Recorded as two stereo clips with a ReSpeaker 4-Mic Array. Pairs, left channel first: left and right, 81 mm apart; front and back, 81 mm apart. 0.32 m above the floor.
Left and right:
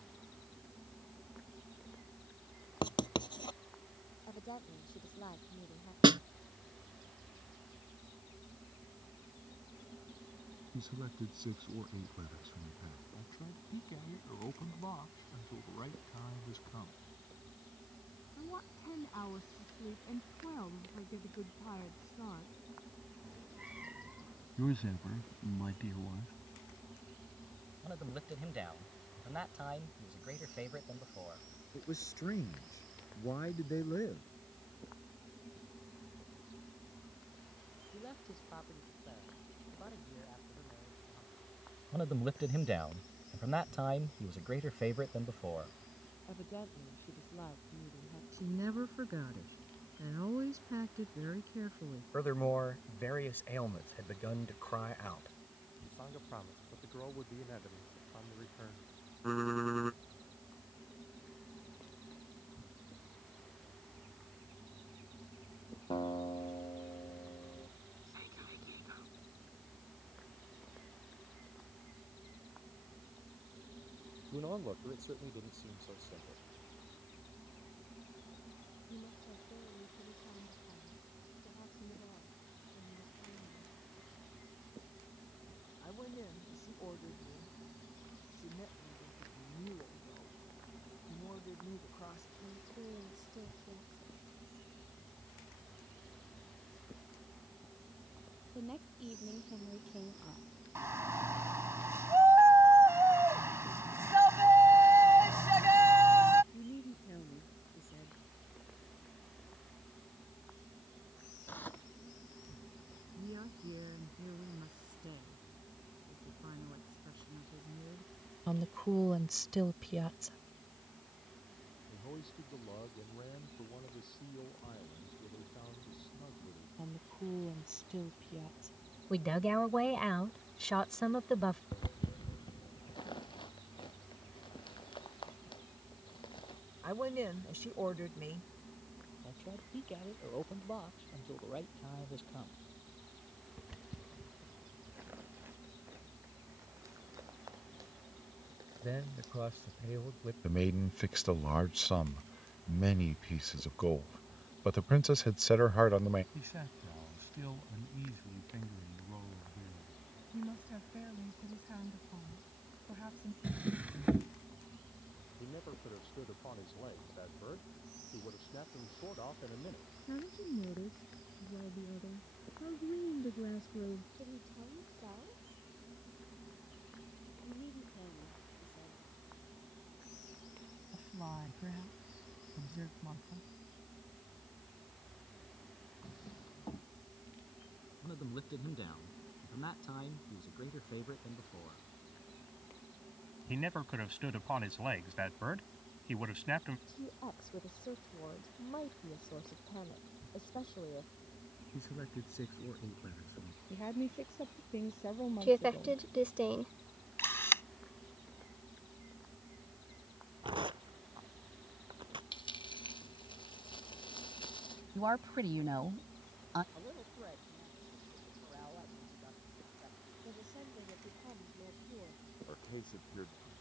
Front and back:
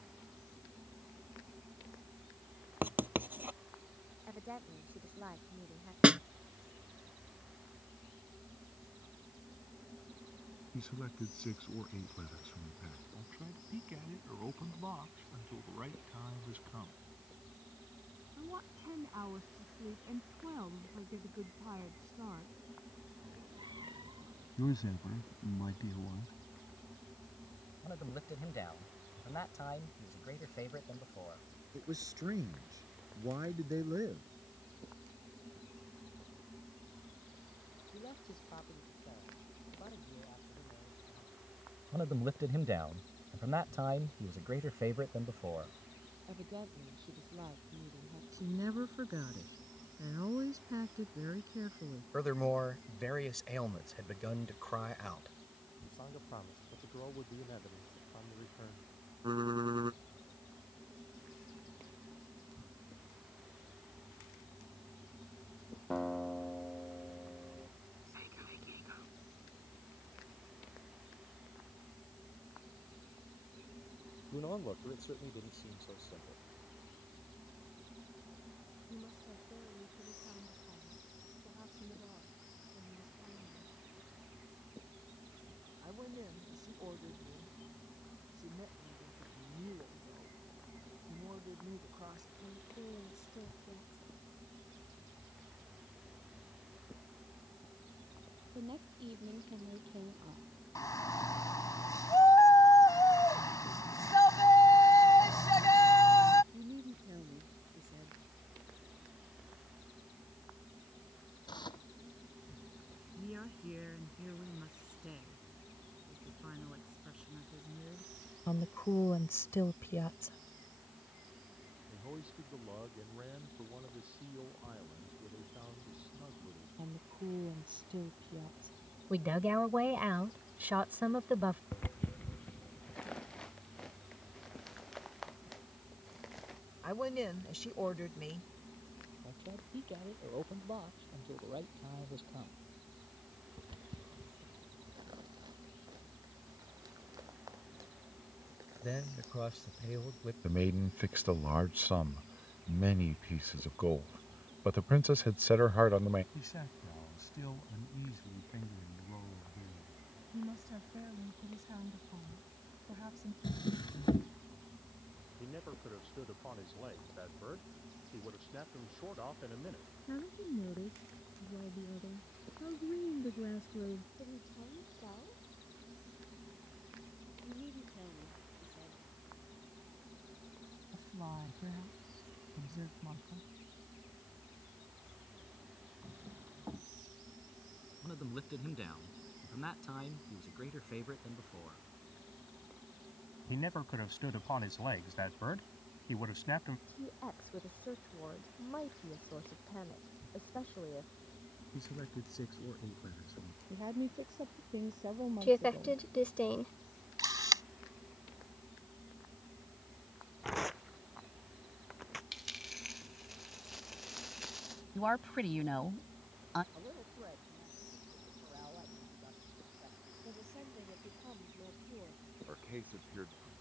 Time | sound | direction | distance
2.8 | writing | 115° left | ?
4.2 | a woman speaking | 110° left | ?
6.0 | a snare drum | 105° right | ?
10.7 | a man speaking | 80° right | ?
13.1 | a man speaking | 110° left | ?
18.4 | a woman speaking | 135° left | ?
23.2 | a cat meowing | 165° right | ?
24.6 | a man speaking | 20° left | ?
27.8 | a man speaking | 20° right | ?
31.7 | a man speaking | 135° left | ?
37.9 | a man speaking | 10° left | ?
41.9 | a man speaking | 170° right | ?
46.2 | a woman speaking | 155° left | ?
48.3 | a woman speaking | 135° right | ?
52.1 | a man speaking | 80° left | ?
55.8 | a man speaking | 20° left | ?
59.2 | typing on a keyboard | straight behind | ?
65.9 | a guitar | 80° left | ?
68.1 | whispering | 130° right | ?
74.3 | a man speaking | 45° right | ?
78.9 | a woman speaking | 95° left | ?
85.8 | a woman speaking | 140° left | ?
92.4 | a woman speaking | 55° right | ?
98.5 | a woman speaking | 170° right | ?
100.8 | a shout | 40° right | ?
106.5 | a woman speaking | 145° left | ?
111.5 | tearing paper | 25° left | ?
113.2 | a woman speaking | 100° right | ?
118.5 | a woman speaking | straight ahead | ?
121.9 | a man speaking | 105° left | ?
126.8 | a woman speaking | 170° right | ?
129.1 | a woman speaking | 160° left | ?
131.7 | footsteps | 60° left | ?
136.8 | a woman speaking | 100° right | ?
139.2 | a man speaking | 170° left | ?
143.6 | footsteps | 175° right | ?
148.8 | a man speaking | 100° right | ?
150.4 | a man speaking | 170° right | ?
156.3 | a man speaking | 35° right | ?
160.3 | a woman speaking | 155° right | ?
163.4 | a drawer | 15° right | ?
165.4 | a man speaking | 100° left | ?
170.1 | a woman speaking | 55° left | ?
174.2 | a woman speaking | 40° right | ?
177.4 | a woman speaking | 105° left | ?
180.9 | a woman speaking | 160° right | ?
186.0 | a drawer | 120° left | ?
188.0 | a man speaking | 85° left | ?
193.5 | a man speaking | 15° right | ?
196.9 | a woman speaking | 70° left | ?
201.7 | a man speaking | 35° left | ?
203.7 | a woman speaking | 145° left | ?
205.4 | a woman speaking | 45° right | ?
207.2 | a camera shutter | 150° left | ?
210.4 | tearing paper | 90° right | ?
212.3 | a dropped coin | 95° left | ?
214.9 | a woman speaking | 85° right | ?
216.7 | a woman speaking | 140° right | ?
220.2 | a woman speaking | 120° right | ?
222.5 | a man speaking | 110° left | ?